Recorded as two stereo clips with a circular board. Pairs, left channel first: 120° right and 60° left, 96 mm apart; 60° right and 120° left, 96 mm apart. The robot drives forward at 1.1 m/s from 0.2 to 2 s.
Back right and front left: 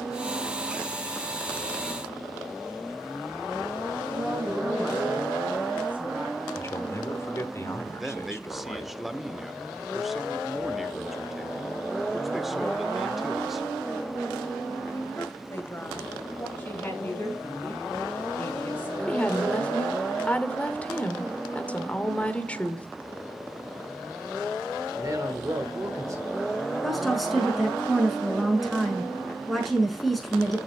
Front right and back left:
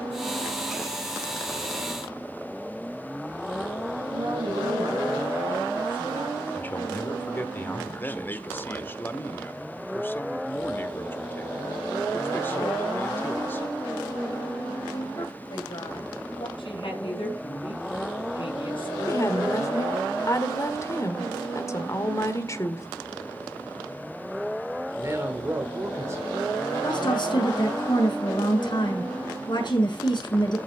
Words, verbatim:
Then they besieged La Mina, where some more Negroes were taken, which they sold in the Antilles. If he hadn't left me, I'd have left him. That's an almighty truth. Man on the road, Wilkinson. I stopped stood with that corner for a long time, watching the feast from the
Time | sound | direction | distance
4.1 | a woman speaking | 135° left | 3.5 m
6.5 | a man speaking | 105° right | 1.4 m
8.0 | a man speaking | 25° right | 0.9 m
14.9 | a woman speaking | 60° right | 2.5 m
16.6 | a woman speaking | 50° right | 5.5 m
19.0 | a woman speaking | 55° right | 1.4 m
24.9 | a man speaking | 85° left | 1.0 m
26.8 | a woman speaking | 30° right | 5.5 m